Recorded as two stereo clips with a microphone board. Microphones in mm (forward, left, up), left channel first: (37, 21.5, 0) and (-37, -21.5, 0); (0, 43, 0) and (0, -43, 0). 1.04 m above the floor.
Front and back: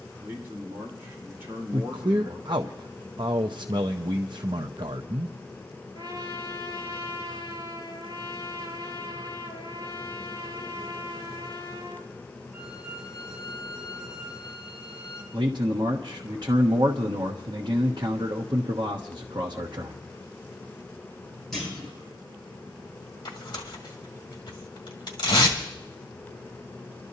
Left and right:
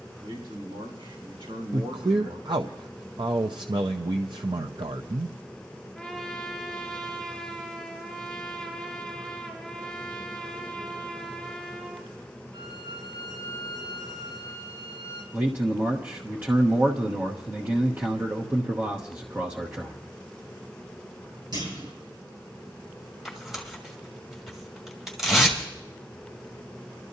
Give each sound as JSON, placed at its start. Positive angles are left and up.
{"t": 0.2, "sound": "a man speaking", "azimuth_deg": -85, "distance_m": 5.0}
{"t": 1.7, "sound": "a man speaking", "azimuth_deg": -115, "distance_m": 0.6}
{"t": 6.0, "sound": "a trumpet", "azimuth_deg": 0, "distance_m": 3.5}
{"t": 12.5, "sound": "a violin", "azimuth_deg": -70, "distance_m": 5.5}
{"t": 15.3, "sound": "a man speaking", "azimuth_deg": -150, "distance_m": 1.0}
{"t": 21.5, "sound": "a clunk", "azimuth_deg": -55, "distance_m": 9.0}
{"t": 23.2, "sound": "tearing paper", "azimuth_deg": -5, "distance_m": 1.9}